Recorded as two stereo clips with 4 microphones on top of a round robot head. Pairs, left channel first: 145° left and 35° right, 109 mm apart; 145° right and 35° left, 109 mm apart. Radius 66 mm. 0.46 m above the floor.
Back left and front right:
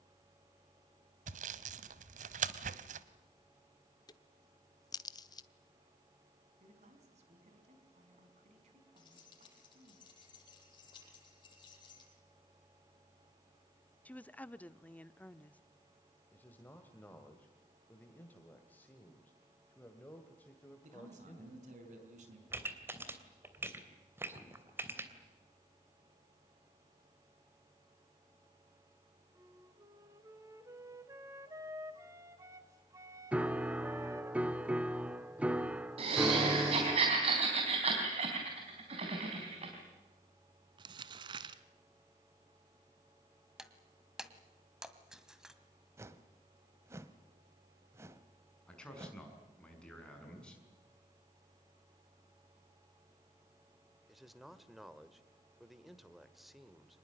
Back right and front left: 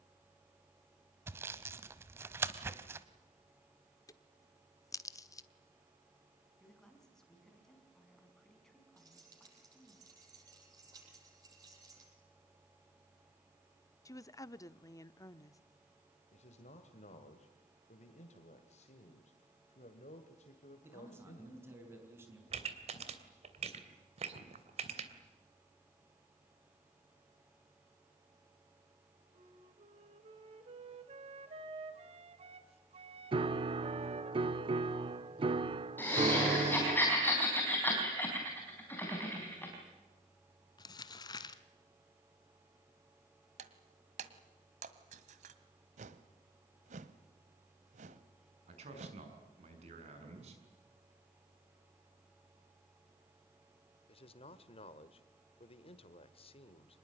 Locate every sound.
1.3 s sawing: 35° right, 1.3 m
4.1 s a crack: 175° left, 1.2 m
6.6 s a woman speaking: 60° right, 5 m
9.0 s keys jangling: 95° left, 9.5 m
14.1 s a woman speaking: 150° right, 0.8 m
16.3 s a man speaking: 140° right, 2 m
20.8 s a man speaking: 30° right, 5.5 m
22.5 s a pop: 30° left, 3 m
29.4 s a flute: 25° left, 2.5 m
33.3 s a piano: 40° left, 1.0 m
36.0 s laughter: 70° right, 4 m
40.8 s crumpling: 90° right, 1.1 m
43.6 s breaking glass: 50° left, 1.9 m
46.0 s a whoosh: 30° left, 1.4 m
48.7 s a man speaking: 60° left, 6.5 m
54.1 s a man speaking: 125° right, 1.6 m